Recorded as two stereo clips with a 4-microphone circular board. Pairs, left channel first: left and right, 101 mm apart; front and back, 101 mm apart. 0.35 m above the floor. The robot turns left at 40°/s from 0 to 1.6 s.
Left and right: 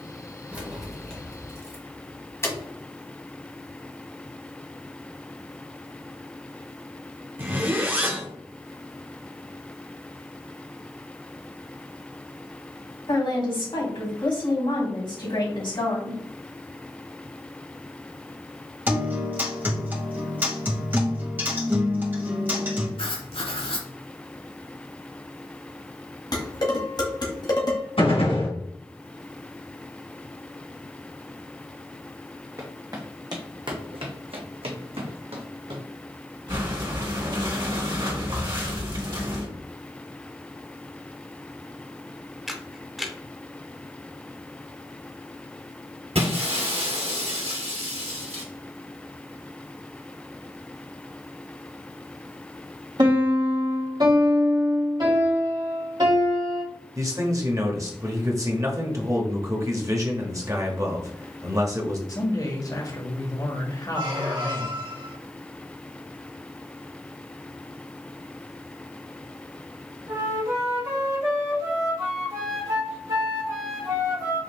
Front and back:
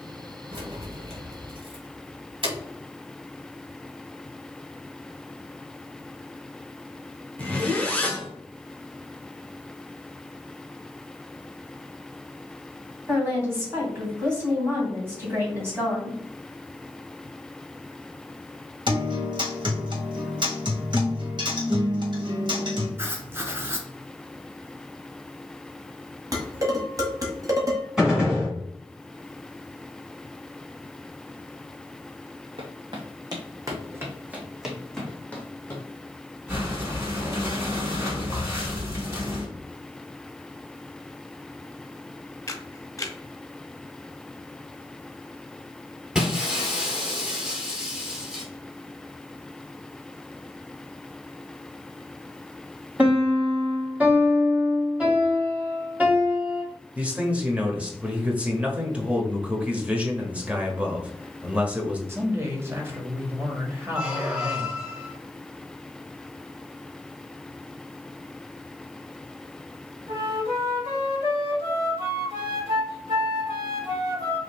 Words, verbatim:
Our land is spiked with glistening monuments to greatness gone. These things he noticed, but he could see nothing to hold Mukoki's vision in the sky above, unless it was some days after we learned how their name.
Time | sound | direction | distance
0.5 | keys jangling | 165° right | 1.4 m
7.4 | a zipper | 55° right | 0.9 m
13.1 | a woman speaking | 115° left | 2.5 m
18.9 | a guitar | 155° right | 1.7 m
23.0 | writing | 110° left | 1.1 m
26.3 | dishes clattering | 130° left | 1.3 m
28.0 | a gunshot | 95° left | 2.5 m
32.6 | footsteps | 150° right | 1.5 m
36.5 | breathing | 120° right | 2 m
42.5 | a camera shutter | 5° right | 0.7 m
46.1 | breaking glass | 100° right | 1.6 m
53.0 | a piano | 110° right | 2.0 m
57.0 | a man speaking | 115° right | 1.0 m
62.1 | a man speaking | 120° left | 1.1 m
64.0 | a squeak | 105° right | 1.1 m
70.1 | a flute | 135° right | 2 m